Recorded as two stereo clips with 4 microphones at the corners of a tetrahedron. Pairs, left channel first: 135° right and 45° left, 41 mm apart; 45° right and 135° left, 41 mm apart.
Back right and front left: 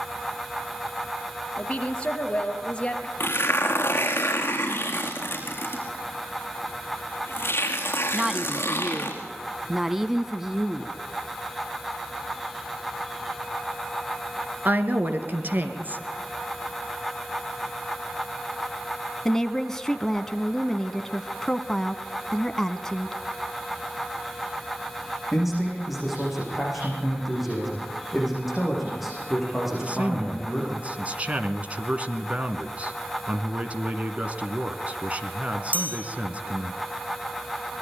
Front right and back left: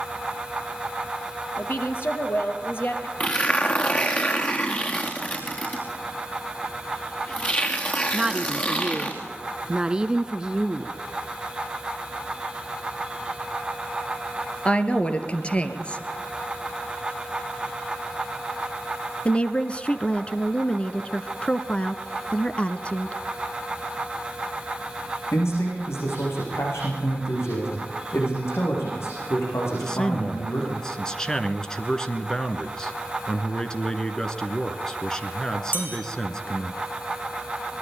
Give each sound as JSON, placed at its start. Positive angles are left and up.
{"t": 1.6, "sound": "a woman speaking", "azimuth_deg": -75, "distance_m": 4.0}
{"t": 3.2, "sound": "tearing paper", "azimuth_deg": -105, "distance_m": 4.5}
{"t": 8.1, "sound": "a woman speaking", "azimuth_deg": 115, "distance_m": 1.0}
{"t": 14.7, "sound": "a woman speaking", "azimuth_deg": 10, "distance_m": 2.5}
{"t": 19.2, "sound": "a woman speaking", "azimuth_deg": -70, "distance_m": 1.2}
{"t": 25.3, "sound": "a man speaking", "azimuth_deg": -45, "distance_m": 9.0}
{"t": 29.7, "sound": "a man speaking", "azimuth_deg": 15, "distance_m": 1.9}
{"t": 35.7, "sound": "a chime", "azimuth_deg": -5, "distance_m": 6.0}